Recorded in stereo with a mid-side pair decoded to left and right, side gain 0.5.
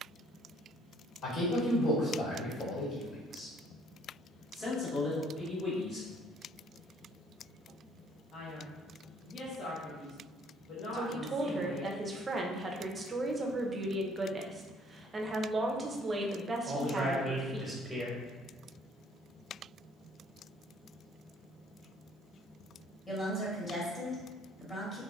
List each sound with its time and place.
1.2 s a man speaking: 50° left, 1.8 m
4.5 s a man speaking: 60° left, 1.8 m
8.3 s a man speaking: 50° left, 0.9 m
10.9 s a woman speaking: 35° right, 0.5 m
16.6 s a man speaking: 10° right, 1.2 m
23.1 s a woman speaking: 15° left, 1.3 m